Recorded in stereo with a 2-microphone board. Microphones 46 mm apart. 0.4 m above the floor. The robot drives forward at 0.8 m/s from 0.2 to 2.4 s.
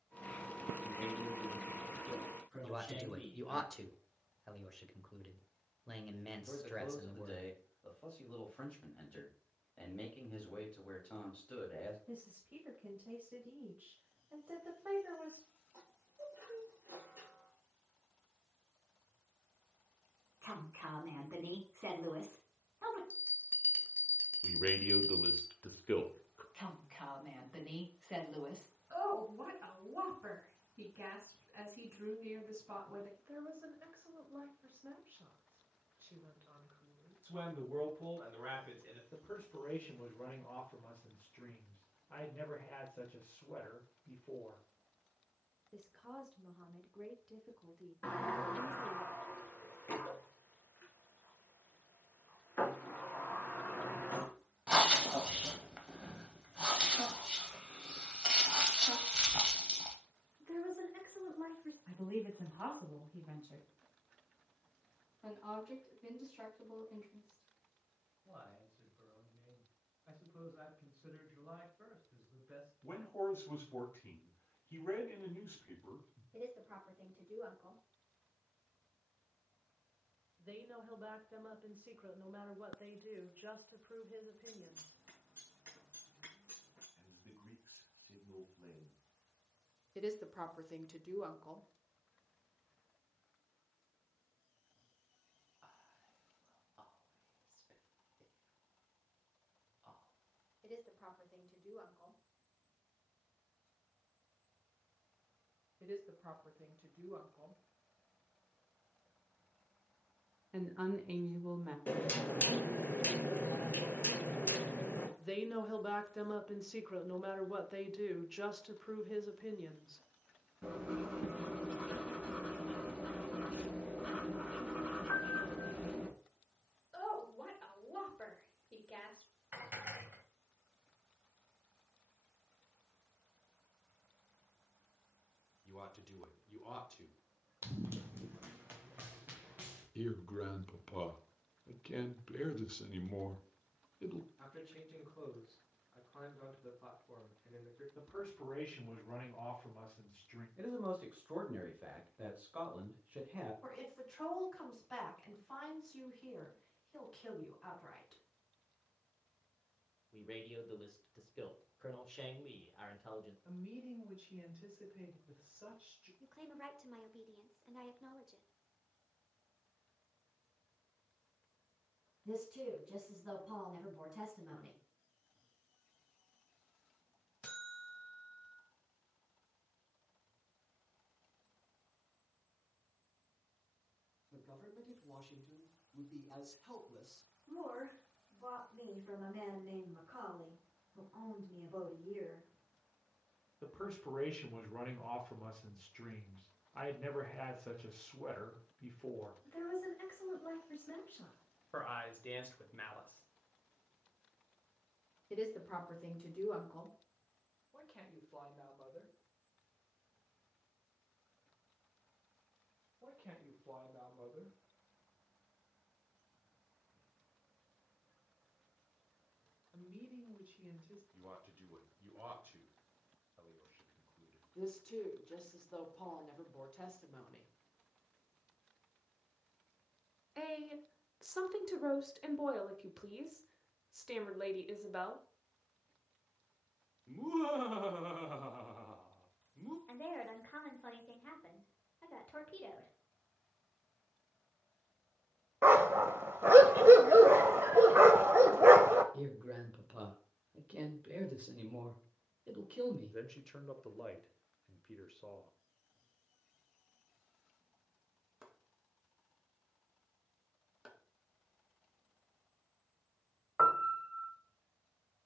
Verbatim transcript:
You ought to do it. You ought to, Alyosha concluded, laying immense stress in the word. Day, a fussy little Frenchman entered, and making his way to where Tom stood, asked, Missus Peterkin tasted each, and said the flavor was... Come, come, Anthony, said Louis. Help it. We radioed the list to Stilk. Come, come, Anthony, said Louis. Oh, what a whopper, he gasped as he drew near the spot where the... There was an excellent light for snapshots, she went on coolly. Swam the whirlpool and the rapids, and if the perspiration was running off from us in streams. I had never had such a sweater before. This caused Mohammed great difficulty. There was an excellent light for... I believe it's impossible, he ventured. An object of indestructible interest. Why, answered Burlingame, I suppose I've considered July first as the best... When Horace was fourteen, he read in a newspaper... It is the proper thing to do, Uncle. They know he'll back them up in secret no matter what they do, just to prove his opinion. And the Greeks signal flame. It is the proper thing to do, Uncle. I will always be there. Oh. It is the proper thing to do, Uncle. It is the proper thing to do, Uncle. An unamiable method. They know he'll back them up in secret no matter what they do, just to prove his opinions. Oh, what a whopper, he gasped. You ought to do it. You ought to. Dear Grandpapa, I can't bear this anymore. It'll... After changing clothes, I climbed onto the platform, and in the grip... The perspiration was running off from us in streams. It is a most extraordinary fact that Scotland should have... For if the troll comes back and finds you here, he'll kill you outright. We radioed the list to Stilk. Colonel Shang Li, our intelligence... A meeting which he anticipated with such... You claim a right to my obedience, and I acknowledge it. This too, just as though Paul never bore testimony. The government at Washington would be as helpless. Moore bought me from a man named Macaulay, who owned me about a year. The perspiration was running off from us in streams. I had never had such a sweater before. There was an excellent light for snapshot. Her eyes danced with malice. It is the proper thing to do, Uncle. Why can't you fly now, Mother? Why can't you fly now, Mother? A meeting which he anticipated... You ought to do it. You ought to, Alyosha concluded. This too, just as though Paul never bore testimony. A... Something to roast and boil, if you please, stammered Lady Isabel. And there an uncommon funny thing happened. I got torpedoed. Dear Grandpapa, I can't bear this anymore. It'll kill me. Then she turned up the light, and Peter saw.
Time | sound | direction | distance
0.8 | a man speaking | 30° right (ahead or behind) | 1.5 m
2.6 | a man speaking | 10° left (ahead or behind) | 1.2 m
6.4 | a man speaking | 30° left (ahead or behind) | 2.5 m
12.1 | a woman speaking | 35° right (ahead or behind) | 1.6 m
15.7 | a chime | 60° right (ahead or behind) | 3.5 m
20.4 | a woman speaking | 70° right (ahead or behind) | 4 m
23.1 | a bell | 60° right (ahead or behind) | 1.0 m
24.4 | a man speaking | 35° left (ahead or behind) | 0.9 m
26.5 | a woman speaking | 20° right (ahead or behind) | 2.5 m
28.9 | a woman speaking | 70° right (ahead or behind) | 4 m
33.2 | a woman speaking | 50° right (ahead or behind) | 1.5 m
37.2 | a man speaking | 50° right (ahead or behind) | 2.5 m
39.1 | a man speaking | 35° left (ahead or behind) | 1.4 m
45.7 | a woman speaking | 10° right (ahead or behind) | 0.8 m
48.0 | a sliding door | 50° left (ahead or behind) | 1.9 m
54.7 | breathing | 20° right (ahead or behind) | 1.2 m
60.4 | a woman speaking | 50° right (ahead or behind) | 3.5 m
61.9 | a woman speaking | 50° right (ahead or behind) | 3 m
65.2 | a woman speaking | 25° right (ahead or behind) | 3.5 m
68.2 | a man speaking | 30° right (ahead or behind) | 4 m
72.8 | a man speaking | 65° left (ahead or behind) | 2.5 m
76.3 | a woman speaking | 50° right (ahead or behind) | 2.5 m
80.4 | a woman speaking | 40° right (ahead or behind) | 1.0 m
84.5 | scissors | 55° right (ahead or behind) | 3 m
87.0 | a man speaking | 60° right (ahead or behind) | 3 m
90.0 | a woman speaking | 5° right (ahead or behind) | 0.9 m
95.6 | whispering | 35° right (ahead or behind) | 2.5 m
100.6 | a woman speaking | 10° left (ahead or behind) | 1.7 m
105.8 | a woman speaking | 50° right (ahead or behind) | 1.5 m
110.5 | a woman speaking | 30° right (ahead or behind) | 1.1 m
111.9 | knocking | 45° left (ahead or behind) | 0.9 m
115.2 | a woman speaking | 5° right (ahead or behind) | 0.8 m
120.6 | writing | 30° right (ahead or behind) | 2 m
125.1 | a piano | 70° left (ahead or behind) | 1.1 m
126.9 | a woman speaking | 15° left (ahead or behind) | 2 m
129.5 | dishes clattering | 50° right (ahead or behind) | 1.1 m
135.7 | a man speaking | 20° left (ahead or behind) | 1.3 m
137.6 | running footsteps | 70° right (ahead or behind) | 0.9 m
139.9 | a man speaking | 20° left (ahead or behind) | 0.8 m
144.4 | a man speaking | centre (ahead or behind) | 3 m
147.9 | a man speaking | 15° left (ahead or behind) | 2 m
150.6 | a man speaking | 35° right (ahead or behind) | 1.3 m
153.6 | a woman speaking | 10° left (ahead or behind) | 3.5 m
160.1 | a man speaking | 15° left (ahead or behind) | 1.4 m
163.4 | a woman speaking | 25° right (ahead or behind) | 2.5 m
166.2 | a woman speaking | 10° right (ahead or behind) | 1.1 m
172.2 | a woman speaking | 20° right (ahead or behind) | 4 m
177.4 | a buzzer | 30° left (ahead or behind) | 1.3 m
184.3 | a man speaking | 5° left (ahead or behind) | 3 m
187.5 | a woman speaking | 75° right (ahead or behind) | 4 m
193.6 | a man speaking | 15° left (ahead or behind) | 1.2 m
199.4 | a woman speaking | 55° left (ahead or behind) | 1.7 m
201.7 | a man speaking | 45° left (ahead or behind) | 1.4 m
205.3 | a woman speaking | 25° left (ahead or behind) | 1.3 m
207.7 | a man speaking | 10° left (ahead or behind) | 1.8 m
213.0 | a man speaking | 55° right (ahead or behind) | 1.6 m
219.7 | a woman speaking | 30° right (ahead or behind) | 1.1 m
221.1 | a man speaking | 50° right (ahead or behind) | 1.5 m
224.6 | a woman speaking | 20° left (ahead or behind) | 1.3 m
230.4 | a woman speaking | 10° right (ahead or behind) | 1.0 m
237.1 | laughter | 20° right (ahead or behind) | 1.1 m
239.9 | a woman speaking | 35° left (ahead or behind) | 1.6 m
245.6 | a dog barking | 65° right (ahead or behind) | 0.6 m
249.1 | a man speaking | 35° right (ahead or behind) | 1.4 m
253.1 | a man speaking | 10° left (ahead or behind) | 1.0 m
258.4 | chopping | 15° right (ahead or behind) | 1.7 m
263.6 | a piano | 10° right (ahead or behind) | 0.7 m